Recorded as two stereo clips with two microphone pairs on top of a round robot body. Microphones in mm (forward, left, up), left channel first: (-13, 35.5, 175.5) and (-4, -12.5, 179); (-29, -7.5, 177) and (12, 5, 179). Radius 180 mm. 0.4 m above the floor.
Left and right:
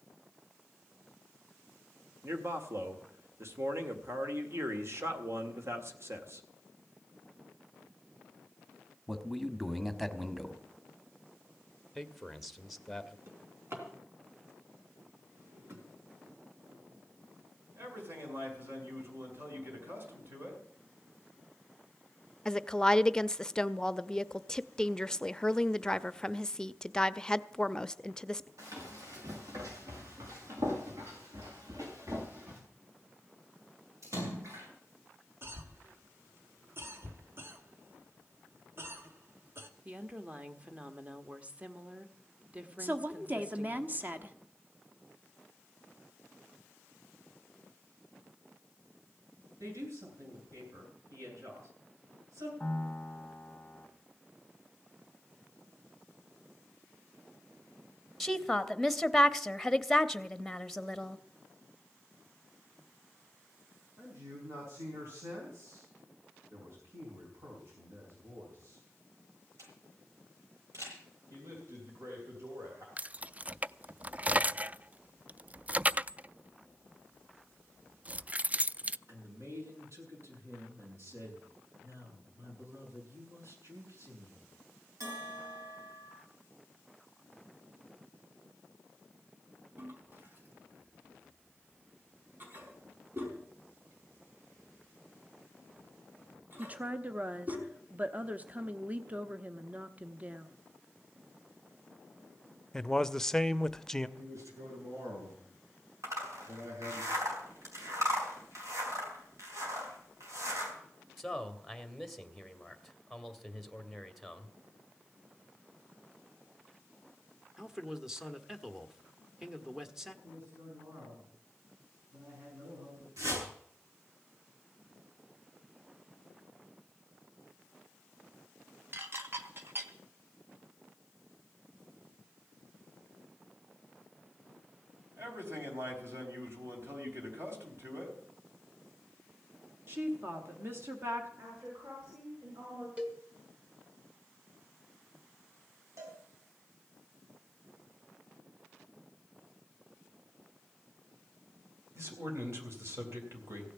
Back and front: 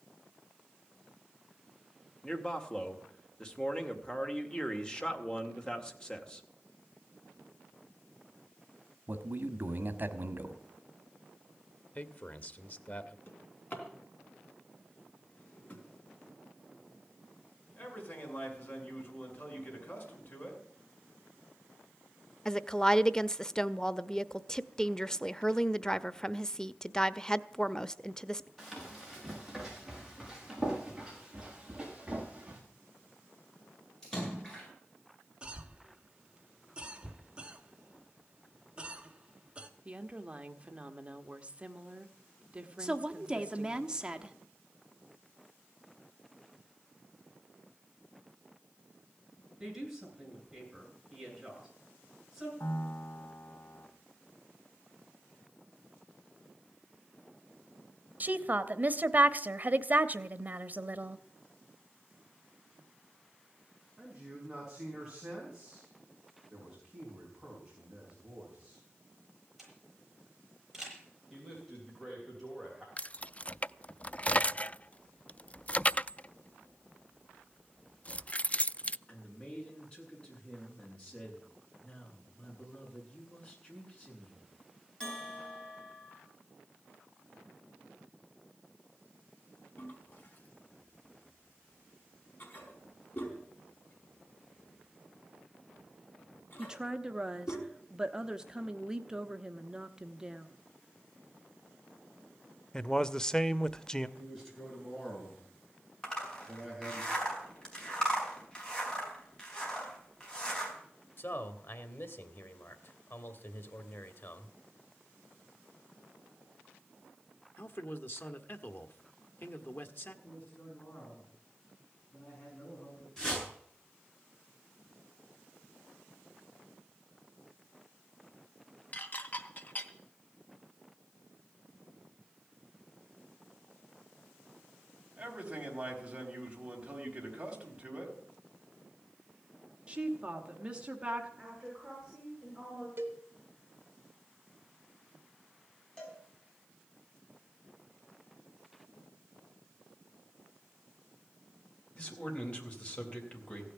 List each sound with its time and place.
2.2 s a man speaking: 100° right, 2.5 m
9.1 s a man speaking: 15° left, 1.7 m
11.9 s a man speaking: 175° right, 1.4 m
13.3 s a drawer: 115° right, 3 m
17.8 s a man speaking: 120° right, 5.5 m
22.4 s a woman speaking: 150° left, 0.8 m
28.6 s running footsteps: 75° right, 8 m; by 32.6 s 50° right, 4 m
34.0 s a splash: 85° right, 9 m
35.4 s a cough: 50° right, 2 m
39.9 s a woman speaking: 25° right, 1.6 m
42.8 s a woman speaking: 45° right, 1.6 m
49.6 s a woman speaking: 70° right, 8 m
52.6 s a piano: 175° right, 2.5 m
58.2 s a woman speaking: 25° left, 1.1 m
64.0 s a man speaking: 70° right, 4.5 m
69.6 s a camera shutter: 70° right, 8.5 m
71.3 s a man speaking: 80° right, 4 m
73.0 s keys jangling: 130° right, 0.5 m
79.1 s a man speaking: 100° right, 8.5 m
85.0 s a bell: 90° right, 5.5 m
89.8 s a toilet flushing: 120° right, 5 m
96.6 s a woman speaking: 45° right, 1.0 m
102.7 s a man speaking: 155° left, 1.0 m
104.2 s a man speaking: 80° right, 7 m
106.0 s a zipper: 95° right, 4.5 m
111.2 s a man speaking: 170° right, 2.0 m
117.6 s a man speaking: 160° right, 1.5 m
120.2 s a man speaking: 120° right, 6.5 m
123.2 s a whoosh: 90° right, 8 m
128.9 s dishes clattering: 115° right, 1.5 m
135.2 s a man speaking: 50° right, 4.5 m
139.9 s a woman speaking: 45° right, 2.0 m
141.4 s a woman speaking: 65° right, 7 m
143.0 s a cowbell: 15° right, 2.5 m
146.0 s a cowbell: 90° right, 5 m
151.9 s a man speaking: 105° right, 4 m